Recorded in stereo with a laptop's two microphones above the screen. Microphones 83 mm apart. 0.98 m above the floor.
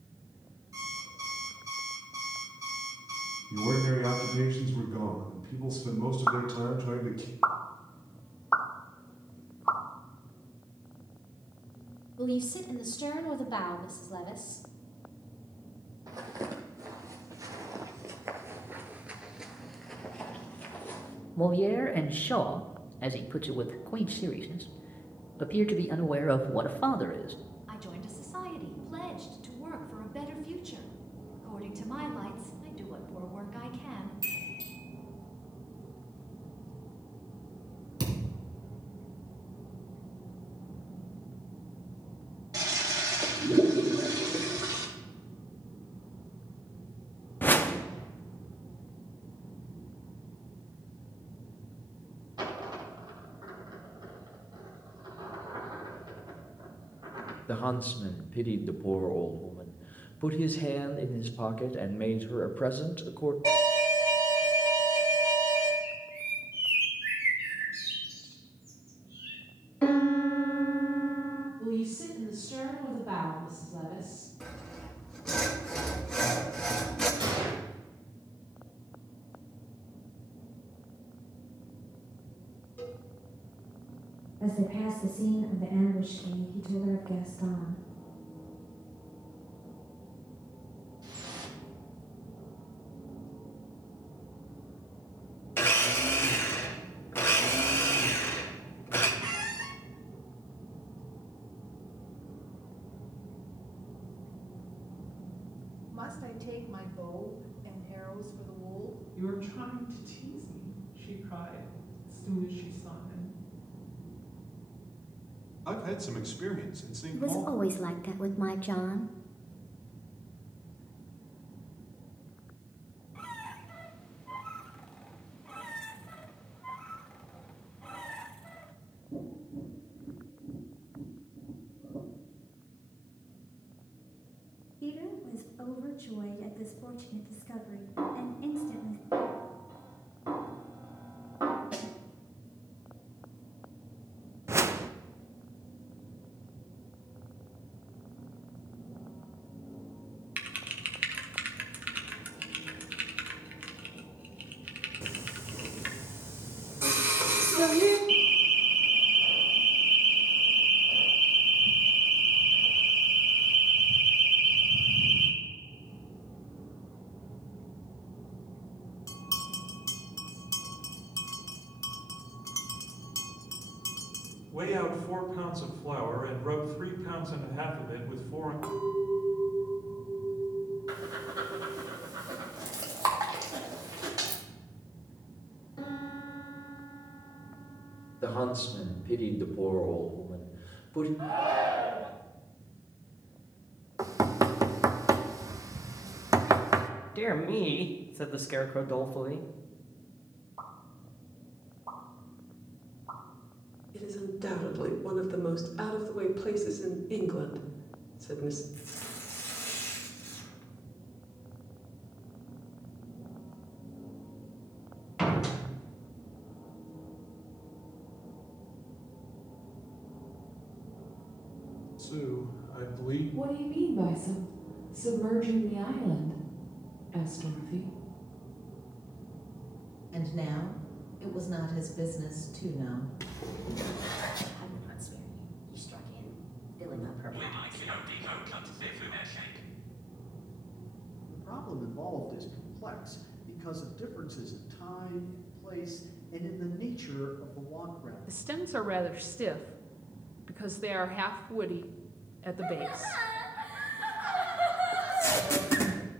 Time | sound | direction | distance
0.7 | an alarm clock | 45° right (ahead or behind) | 4.5 m
3.5 | a man speaking | 80° right | 3.5 m
6.3 | a pop | 15° left (ahead or behind) | 1.1 m
12.2 | a woman speaking | 70° left (ahead or behind) | 1.5 m
16.1 | footsteps | 50° right (ahead or behind) | 2.5 m
21.4 | a man speaking | 20° left (ahead or behind) | 0.9 m
27.7 | a woman speaking | 5° right (ahead or behind) | 1.8 m
34.2 | a chime | 50° right (ahead or behind) | 3.5 m
38.0 | a thud | 70° right (ahead or behind) | 2 m
42.5 | a toilet flushing | 50° right (ahead or behind) | 1.8 m
47.4 | a whoosh | 25° left (ahead or behind) | 0.5 m
52.4 | a dropped coin | 70° right (ahead or behind) | 2 m
57.5 | a man speaking | 20° left (ahead or behind) | 0.7 m
63.4 | an alarm | 65° right (ahead or behind) | 3 m
65.8 | a bird | 40° right (ahead or behind) | 3.5 m
69.8 | a piano | 20° left (ahead or behind) | 3 m
71.6 | a woman speaking | 40° right (ahead or behind) | 4 m
74.4 | sawing | 10° left (ahead or behind) | 1.3 m
77.2 | a gunshot | 75° right (ahead or behind) | 4.5 m
82.8 | a cowbell | 25° left (ahead or behind) | 1.3 m
84.4 | a woman speaking | 35° right (ahead or behind) | 3 m
91.0 | dripping | 70° right (ahead or behind) | 1.9 m
95.6 | a blender | 30° left (ahead or behind) | 1.7 m
99.2 | a squeak | 65° right (ahead or behind) | 1.0 m
105.9 | a woman speaking | 60° right (ahead or behind) | 1.9 m
109.2 | a woman speaking | 30° right (ahead or behind) | 3 m
115.7 | a man speaking | 15° right (ahead or behind) | 4 m
117.1 | a woman speaking | 25° left (ahead or behind) | 0.7 m
123.2 | a squeak | 10° left (ahead or behind) | 0.6 m
129.1 | tapping | 40° right (ahead or behind) | 4.5 m
134.8 | a woman speaking | 35° left (ahead or behind) | 1.2 m
138.0 | a snare drum | 50° right (ahead or behind) | 3 m
141.7 | a snare drum | 15° right (ahead or behind) | 3 m
144.5 | a whoosh | 35° right (ahead or behind) | 0.5 m
150.4 | typing on a keyboard | 20° right (ahead or behind) | 1.1 m
155.0 | singing | 30° right (ahead or behind) | 1.3 m
158.1 | an alarm | 5° right (ahead or behind) | 4 m
169.1 | a bell | 40° left (ahead or behind) | 0.5 m
174.5 | a man speaking | 50° right (ahead or behind) | 3.5 m
178.6 | a clink | 20° right (ahead or behind) | 1.6 m
180.9 | breathing | 55° right (ahead or behind) | 1.9 m
185.8 | a piano | 65° left (ahead or behind) | 2 m
188.2 | a man speaking | 30° left (ahead or behind) | 2.5 m
191.2 | a shout | 70° right (ahead or behind) | 2.5 m
194.0 | knocking | 45° right (ahead or behind) | 0.5 m
197.2 | a man speaking | 25° left (ahead or behind) | 1.4 m
200.6 | a pop | 60° right (ahead or behind) | 3 m
203.9 | a woman speaking | 5° right (ahead or behind) | 3.5 m
208.7 | tearing paper | 30° left (ahead or behind) | 2.0 m
215.2 | a door slam | 5° right (ahead or behind) | 3 m
222.0 | a man speaking | 60° left (ahead or behind) | 2.5 m
223.3 | a woman speaking | 35° right (ahead or behind) | 3 m
230.1 | a woman speaking | 35° right (ahead or behind) | 3.5 m
233.2 | footsteps | 40° left (ahead or behind) | 1.4 m
234.5 | a woman speaking | 70° right (ahead or behind) | 3 m
237.3 | whispering | 65° right (ahead or behind) | 0.7 m
241.3 | a man speaking | 55° left (ahead or behind) | 1.2 m
248.3 | a woman speaking | 25° right (ahead or behind) | 0.8 m
252.6 | laughter | 20° right (ahead or behind) | 1.1 m
254.9 | tape being pulled | 35° left (ahead or behind) | 1.3 m